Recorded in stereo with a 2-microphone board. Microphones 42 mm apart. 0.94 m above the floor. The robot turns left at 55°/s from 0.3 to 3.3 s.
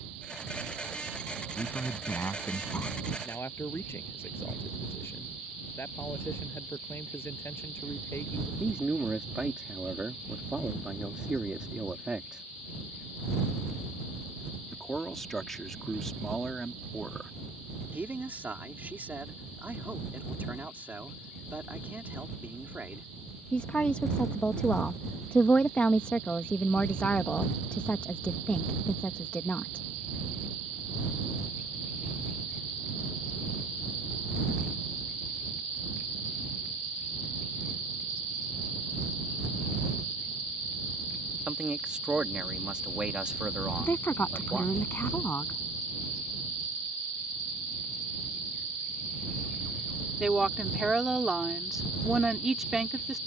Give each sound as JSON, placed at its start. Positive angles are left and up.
{"t": 1.6, "sound": "a man speaking", "azimuth_deg": 140}
{"t": 3.2, "sound": "a man speaking", "side_deg": 85}
{"t": 8.6, "sound": "a man speaking", "side_deg": -25}
{"t": 14.7, "sound": "a man speaking", "side_deg": 5}
{"t": 17.9, "sound": "a man speaking", "side_deg": -45}
{"t": 23.5, "sound": "a woman speaking", "side_deg": 30}
{"t": 41.5, "sound": "a man speaking", "side_deg": -20}
{"t": 43.8, "sound": "a woman speaking", "side_deg": 60}
{"t": 50.2, "sound": "a woman speaking", "side_deg": -10}